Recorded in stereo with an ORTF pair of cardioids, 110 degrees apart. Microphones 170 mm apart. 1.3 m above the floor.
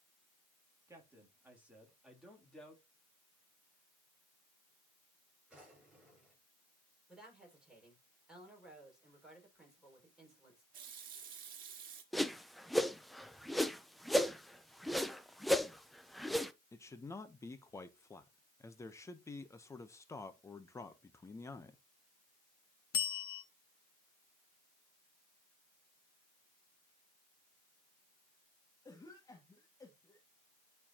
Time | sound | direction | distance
0.9 | a man speaking | 15° right | 3 m
5.5 | a drawer | 5° right | 8 m
7.1 | a woman speaking | 5° right | 5.5 m
10.7 | a running tap | 55° right | 1.8 m
12.1 | a whoosh | straight ahead | 0.6 m
16.7 | a man speaking | 15° left | 0.9 m
22.9 | a bell | 60° left | 1.7 m
28.9 | a cough | 20° left | 2 m